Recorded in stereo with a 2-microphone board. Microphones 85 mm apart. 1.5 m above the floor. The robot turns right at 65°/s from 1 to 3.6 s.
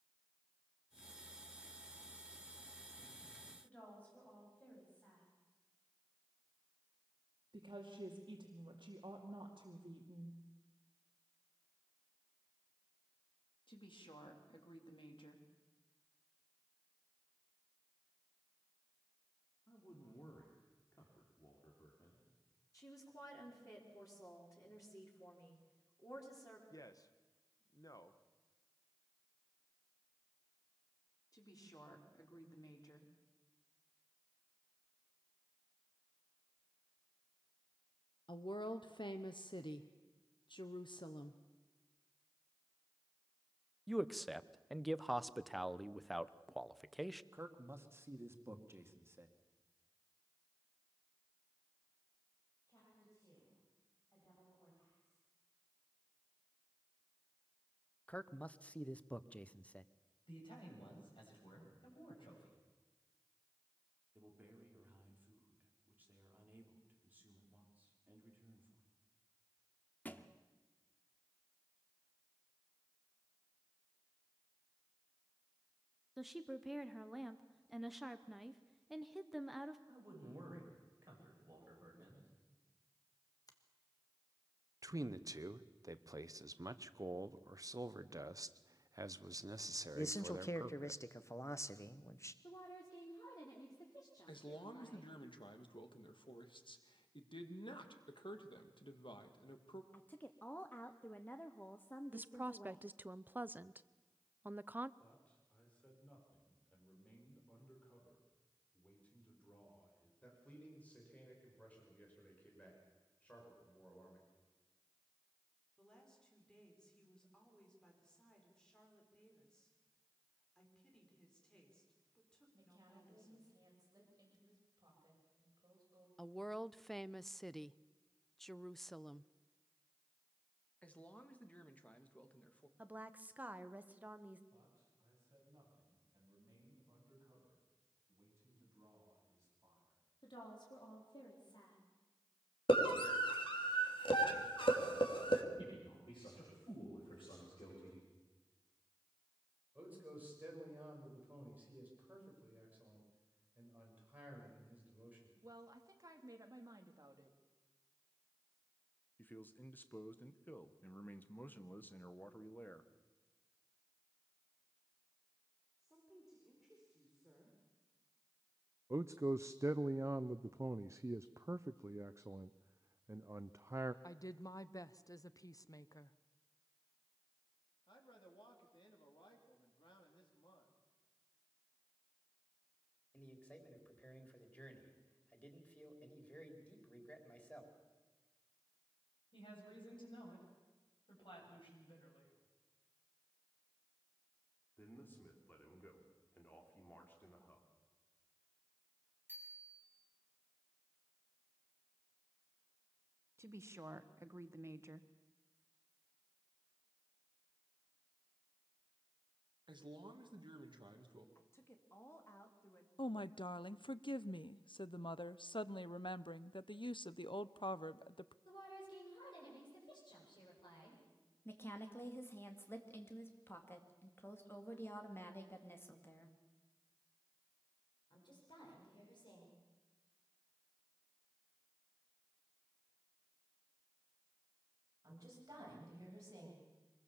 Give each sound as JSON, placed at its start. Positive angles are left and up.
{"t": 3.6, "sound": "a woman speaking", "side_deg": 15, "distance_m": 8.5}
{"t": 7.5, "sound": "a woman speaking", "side_deg": -70, "distance_m": 2.5}
{"t": 13.7, "sound": "a woman speaking", "side_deg": 80, "distance_m": 3.0}
{"t": 19.7, "sound": "a man speaking", "side_deg": 40, "distance_m": 3.5}
{"t": 22.7, "sound": "a woman speaking", "side_deg": 45, "distance_m": 4.0}
{"t": 26.7, "sound": "a man speaking", "side_deg": 45, "distance_m": 1.2}
{"t": 31.3, "sound": "a woman speaking", "side_deg": 45, "distance_m": 3.5}
{"t": 38.3, "sound": "a woman speaking", "side_deg": 70, "distance_m": 0.9}
{"t": 43.9, "sound": "a man speaking", "side_deg": 0, "distance_m": 0.7}
{"t": 47.3, "sound": "a man speaking", "side_deg": -30, "distance_m": 1.7}
{"t": 52.7, "sound": "a woman speaking", "side_deg": 40, "distance_m": 7.0}
{"t": 58.1, "sound": "a man speaking", "side_deg": 15, "distance_m": 0.8}
{"t": 60.3, "sound": "a man speaking", "side_deg": 75, "distance_m": 8.0}
{"t": 64.2, "sound": "a man speaking", "side_deg": -20, "distance_m": 5.0}
{"t": 70.0, "sound": "a thud", "side_deg": 20, "distance_m": 1.1}
{"t": 76.2, "sound": "a woman speaking", "side_deg": 0, "distance_m": 0.8}
{"t": 79.9, "sound": "a man speaking", "side_deg": -30, "distance_m": 8.5}
{"t": 83.5, "sound": "a finger snap", "side_deg": 45, "distance_m": 1.6}
{"t": 84.8, "sound": "a man speaking", "side_deg": -45, "distance_m": 0.9}
{"t": 90.0, "sound": "a man speaking", "side_deg": 35, "distance_m": 1.0}
{"t": 92.4, "sound": "a woman speaking", "side_deg": 45, "distance_m": 3.0}
{"t": 94.3, "sound": "a man speaking", "side_deg": 75, "distance_m": 2.0}
{"t": 99.9, "sound": "a woman speaking", "side_deg": 20, "distance_m": 0.9}
{"t": 102.1, "sound": "a woman speaking", "side_deg": -20, "distance_m": 0.6}
{"t": 105.0, "sound": "a man speaking", "side_deg": 15, "distance_m": 5.5}
{"t": 110.2, "sound": "a man speaking", "side_deg": 15, "distance_m": 5.5}
{"t": 115.8, "sound": "a woman speaking", "side_deg": 10, "distance_m": 5.5}
{"t": 122.5, "sound": "a woman speaking", "side_deg": -45, "distance_m": 7.5}
{"t": 126.2, "sound": "a woman speaking", "side_deg": 0, "distance_m": 0.5}
{"t": 130.8, "sound": "a man speaking", "side_deg": 15, "distance_m": 2.0}
{"t": 132.8, "sound": "a woman speaking", "side_deg": -20, "distance_m": 1.2}
{"t": 134.5, "sound": "a man speaking", "side_deg": -35, "distance_m": 10.0}
{"t": 140.2, "sound": "a woman speaking", "side_deg": 65, "distance_m": 4.0}
{"t": 142.7, "sound": "a scream", "side_deg": 85, "distance_m": 3.5}
{"t": 145.6, "sound": "a man speaking", "side_deg": 80, "distance_m": 8.0}
{"t": 149.8, "sound": "a man speaking", "side_deg": -20, "distance_m": 7.5}
{"t": 155.4, "sound": "a woman speaking", "side_deg": -45, "distance_m": 2.5}
{"t": 159.2, "sound": "a man speaking", "side_deg": 20, "distance_m": 1.2}
{"t": 165.8, "sound": "a woman speaking", "side_deg": -5, "distance_m": 4.0}
{"t": 168.9, "sound": "a man speaking", "side_deg": -35, "distance_m": 0.5}
{"t": 174.0, "sound": "a woman speaking", "side_deg": 45, "distance_m": 0.8}
{"t": 177.9, "sound": "a man speaking", "side_deg": 70, "distance_m": 3.5}
{"t": 183.1, "sound": "a man speaking", "side_deg": 20, "distance_m": 4.0}
{"t": 189.3, "sound": "a woman speaking", "side_deg": 75, "distance_m": 8.0}
{"t": 194.8, "sound": "a man speaking", "side_deg": 25, "distance_m": 3.5}
{"t": 199.3, "sound": "a bicycle bell", "side_deg": -25, "distance_m": 7.5}
{"t": 203.4, "sound": "a woman speaking", "side_deg": -35, "distance_m": 1.2}
{"t": 209.7, "sound": "a man speaking", "side_deg": -65, "distance_m": 1.9}
{"t": 211.3, "sound": "a woman speaking", "side_deg": 30, "distance_m": 2.5}
{"t": 213.0, "sound": "a woman speaking", "side_deg": 75, "distance_m": 0.6}
{"t": 218.4, "sound": "a woman speaking", "side_deg": 65, "distance_m": 8.0}
{"t": 221.4, "sound": "a woman speaking", "side_deg": 25, "distance_m": 2.5}
{"t": 228.1, "sound": "a woman speaking", "side_deg": 65, "distance_m": 6.0}
{"t": 235.0, "sound": "a woman speaking", "side_deg": -40, "distance_m": 9.5}